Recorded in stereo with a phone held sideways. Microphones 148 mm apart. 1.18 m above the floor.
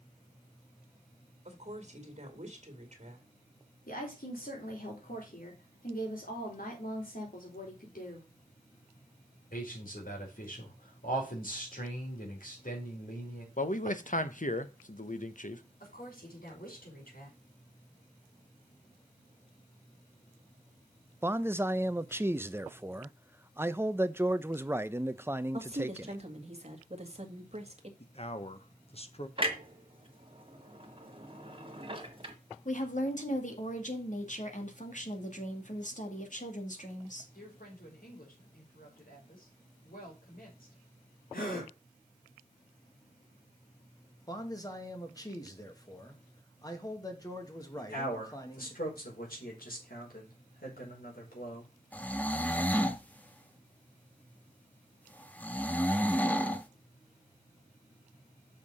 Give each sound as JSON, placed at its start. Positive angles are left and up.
{"t": 1.4, "sound": "a woman speaking", "side_deg": -50, "distance_m": 2.5}
{"t": 3.9, "sound": "a woman speaking", "side_deg": 75, "distance_m": 4.0}
{"t": 9.5, "sound": "a man speaking", "side_deg": 70, "distance_m": 4.5}
{"t": 13.6, "sound": "a man speaking", "side_deg": 60, "distance_m": 0.9}
{"t": 15.8, "sound": "a woman speaking", "side_deg": 85, "distance_m": 5.5}
{"t": 21.2, "sound": "a man speaking", "side_deg": -15, "distance_m": 0.6}
{"t": 25.5, "sound": "a woman speaking", "side_deg": -45, "distance_m": 1.8}
{"t": 28.0, "sound": "a man speaking", "side_deg": 45, "distance_m": 1.1}
{"t": 29.4, "sound": "a clunk", "side_deg": -35, "distance_m": 1.6}
{"t": 32.6, "sound": "a woman speaking", "side_deg": 55, "distance_m": 2.0}
{"t": 37.3, "sound": "a woman speaking", "side_deg": 75, "distance_m": 5.0}
{"t": 41.3, "sound": "a gasp", "side_deg": 80, "distance_m": 5.5}
{"t": 44.3, "sound": "a man speaking", "side_deg": 25, "distance_m": 2.0}
{"t": 47.8, "sound": "a man speaking", "side_deg": 85, "distance_m": 4.5}
{"t": 51.9, "sound": "snoring", "side_deg": 10, "distance_m": 0.9}